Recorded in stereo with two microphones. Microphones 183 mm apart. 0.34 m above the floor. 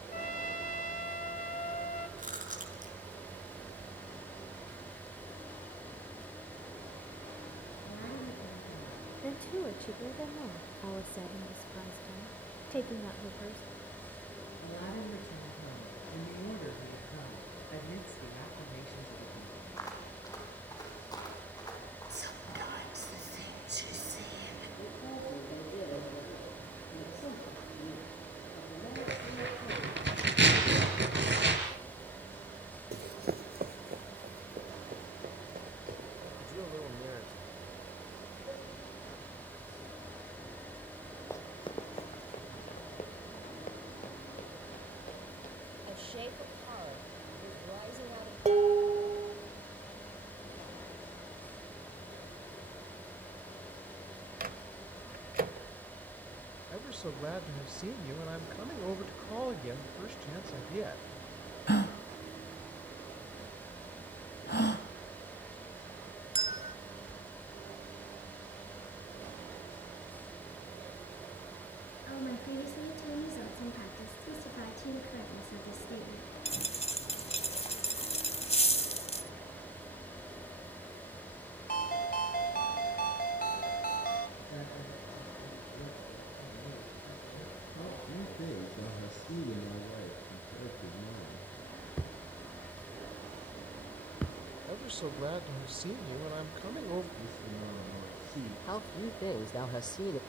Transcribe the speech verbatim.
And two are cheaper than one, Alice said in a surprised tone, taking out her purse. Well, Adam returned home, and the order he had come amidst the acclamations of the people. Sometimes the things you see in shape of horror was rising out of ever so glad to have seen you, and I'm coming over to call again the first chance I get. All my previously attained results in practice testify to the correctness of this statement. Few things thou hast seen in my life compared to mine. Ever so glad to have seen you, and I'm coming over. See how few things thou hast seen.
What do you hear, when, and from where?
0.1 s a trumpet: 45° left (ahead or behind), 1.0 m
2.2 s chewing: 45° right (ahead or behind), 5 m
7.8 s a woman speaking: 80° left, 7.5 m
9.2 s a woman speaking: 10° left (ahead or behind), 1.2 m
14.6 s a woman speaking: 70° left (ahead or behind), 6.5 m
19.8 s footsteps: 20° left (ahead or behind), 8.5 m
22.1 s whispering: 65° right (ahead or behind), 4 m
24.8 s a man speaking: 40° left (ahead or behind), 8.5 m
28.9 s tearing paper: 75° right (ahead or behind), 6 m
32.9 s running footsteps: 60° right (ahead or behind), 0.6 m; by 36.3 s 50° right (ahead or behind), 5 m
36.4 s a man speaking: 20° right (ahead or behind), 1.1 m
38.5 s a cowbell: 20° right (ahead or behind), 3 m
41.3 s running footsteps: 15° left (ahead or behind), 0.8 m; by 45.5 s 45° left (ahead or behind), 6 m
45.8 s a woman speaking: 30° right (ahead or behind), 1.9 m
48.5 s dishes clattering: 40° right (ahead or behind), 1.0 m
54.4 s a microwave: 50° right (ahead or behind), 1.2 m
56.7 s a man speaking: 5° right (ahead or behind), 1.0 m
61.7 s a gasp: 65° left (ahead or behind), 1.5 m
66.3 s a bell: 35° right (ahead or behind), 1.0 m
72.1 s a woman speaking: 65° left (ahead or behind), 4 m
76.5 s a dropped coin: 35° left (ahead or behind), 0.9 m
81.7 s a ringtone: 50° left (ahead or behind), 1.4 m
84.4 s a man speaking: 75° left (ahead or behind), 7 m
87.8 s a man speaking: 80° left, 4.5 m
92.0 s hammering: 5° left (ahead or behind), 3 m
94.7 s a man speaking: 30° right (ahead or behind), 1.1 m
97.2 s a man speaking: 45° right (ahead or behind), 3 m
98.7 s a man speaking: 20° left (ahead or behind), 0.9 m